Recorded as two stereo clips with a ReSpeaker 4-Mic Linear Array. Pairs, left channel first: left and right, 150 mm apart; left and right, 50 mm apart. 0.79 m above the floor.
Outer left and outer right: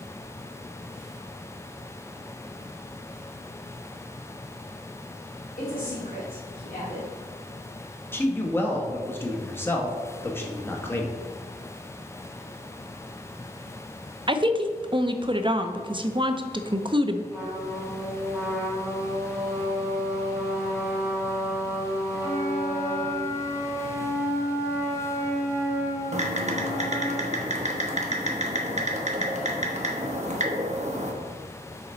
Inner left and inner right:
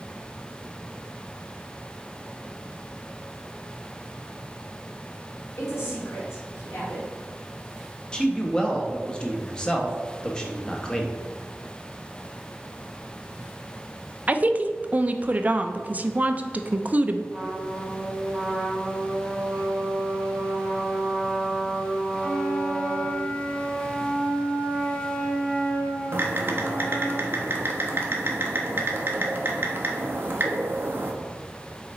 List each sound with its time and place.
5.6 s a woman speaking: 75° left (ahead or behind), 2 m
8.1 s a man speaking: 15° left (ahead or behind), 1.0 m
14.3 s a woman speaking: 35° right (ahead or behind), 0.5 m
17.3 s a trumpet: 5° left (ahead or behind), 3 m
22.1 s a flute: 20° left (ahead or behind), 2 m
26.1 s typing on a keyboard: 50° right (ahead or behind), 1.0 m